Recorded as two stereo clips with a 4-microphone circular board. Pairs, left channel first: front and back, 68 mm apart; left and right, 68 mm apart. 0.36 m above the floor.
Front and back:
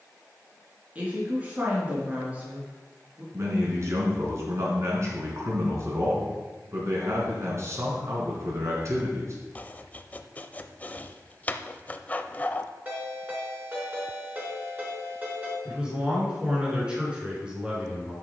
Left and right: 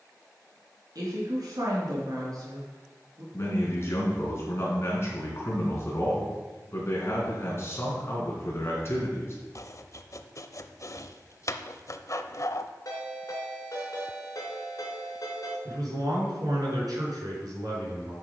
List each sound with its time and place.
0.9 s a woman speaking: 110° right, 4 m
3.3 s a man speaking: 140° left, 3.5 m
9.6 s chopping: 65° left, 0.5 m
12.8 s a ringtone: 120° left, 4 m
15.7 s a man speaking: 105° right, 4.5 m